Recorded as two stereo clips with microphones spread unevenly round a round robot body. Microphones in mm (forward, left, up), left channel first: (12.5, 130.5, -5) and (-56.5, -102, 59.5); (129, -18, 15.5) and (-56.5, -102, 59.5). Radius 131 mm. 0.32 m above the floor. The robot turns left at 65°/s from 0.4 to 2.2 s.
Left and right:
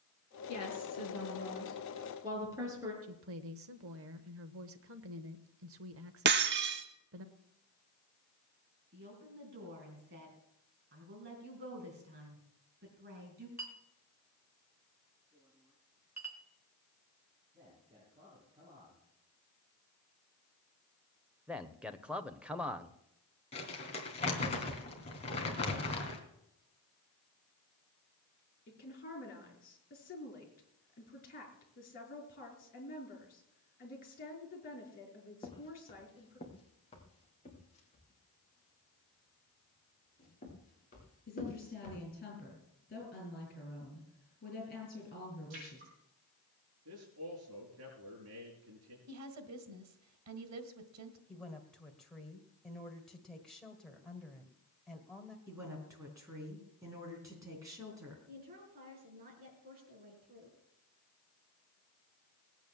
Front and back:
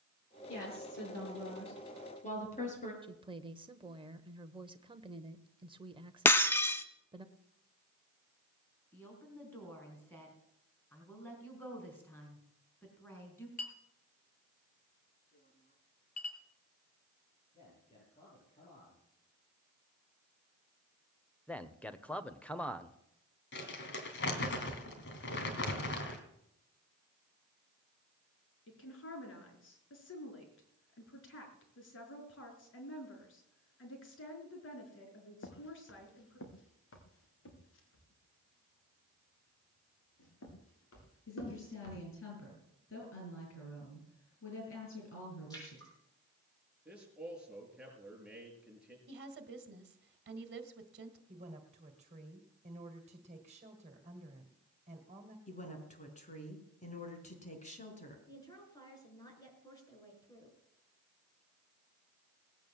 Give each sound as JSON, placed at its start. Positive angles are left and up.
{"t": 0.5, "sound": "a woman speaking", "azimuth_deg": 85, "distance_m": 6.5}
{"t": 3.0, "sound": "a woman speaking", "azimuth_deg": -85, "distance_m": 1.1}
{"t": 6.2, "sound": "breaking glass", "azimuth_deg": -55, "distance_m": 1.0}
{"t": 8.9, "sound": "a woman speaking", "azimuth_deg": -50, "distance_m": 4.5}
{"t": 13.6, "sound": "a clink", "azimuth_deg": -20, "distance_m": 2.5}
{"t": 17.5, "sound": "a man speaking", "azimuth_deg": -30, "distance_m": 8.0}
{"t": 21.5, "sound": "a man speaking", "azimuth_deg": 20, "distance_m": 0.8}
{"t": 23.5, "sound": "crumpling", "azimuth_deg": 15, "distance_m": 2.5}
{"t": 28.7, "sound": "a woman speaking", "azimuth_deg": 25, "distance_m": 4.5}
{"t": 35.4, "sound": "footsteps", "azimuth_deg": -5, "distance_m": 2.5}
{"t": 41.3, "sound": "a woman speaking", "azimuth_deg": 25, "distance_m": 7.0}
{"t": 45.5, "sound": "a splash", "azimuth_deg": -45, "distance_m": 8.0}
{"t": 46.9, "sound": "a man speaking", "azimuth_deg": -70, "distance_m": 5.5}
{"t": 49.1, "sound": "a woman speaking", "azimuth_deg": -120, "distance_m": 1.9}
{"t": 51.3, "sound": "a woman speaking", "azimuth_deg": 145, "distance_m": 1.9}
{"t": 55.5, "sound": "a woman speaking", "azimuth_deg": -25, "distance_m": 4.5}
{"t": 58.3, "sound": "a woman speaking", "azimuth_deg": -45, "distance_m": 5.5}